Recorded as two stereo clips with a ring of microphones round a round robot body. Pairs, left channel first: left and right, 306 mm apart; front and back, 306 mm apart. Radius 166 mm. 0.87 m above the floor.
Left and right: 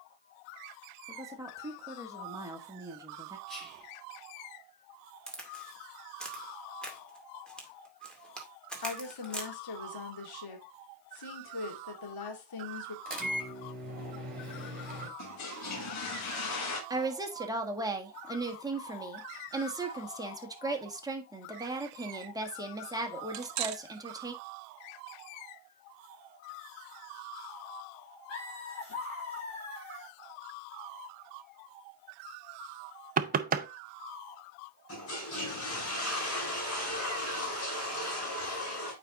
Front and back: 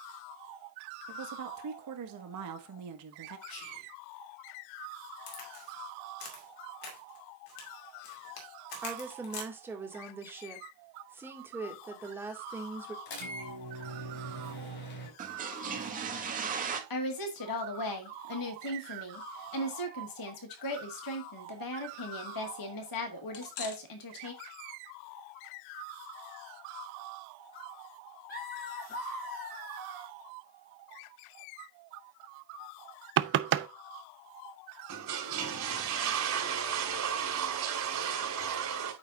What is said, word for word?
It was about three quarters of a mile from the edge of the village. I guess the master was on the ship, seeing to it that the last things were... I resisted all the way, a new thing for me, and a circumstance which greatly strengthened the bad opinion Bessie and Miss Abbott were disposed to entertain.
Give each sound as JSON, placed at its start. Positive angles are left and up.
{"t": 1.1, "sound": "a woman speaking", "azimuth_deg": -170, "distance_m": 1.4}
{"t": 3.5, "sound": "whispering", "azimuth_deg": 0, "distance_m": 4.0}
{"t": 5.3, "sound": "a crack", "azimuth_deg": 5, "distance_m": 2.5}
{"t": 8.8, "sound": "a woman speaking", "azimuth_deg": 95, "distance_m": 2.0}
{"t": 13.1, "sound": "a microwave", "azimuth_deg": -25, "distance_m": 3.5}
{"t": 15.2, "sound": "a toilet flushing", "azimuth_deg": 120, "distance_m": 1.6}
{"t": 16.9, "sound": "a woman speaking", "azimuth_deg": -10, "distance_m": 1.6}
{"t": 23.3, "sound": "cutlery clinking", "azimuth_deg": -50, "distance_m": 0.7}
{"t": 28.3, "sound": "laughter", "azimuth_deg": 50, "distance_m": 2.5}
{"t": 33.2, "sound": "knocking", "azimuth_deg": -145, "distance_m": 0.5}
{"t": 34.9, "sound": "a toilet flushing", "azimuth_deg": 145, "distance_m": 4.0}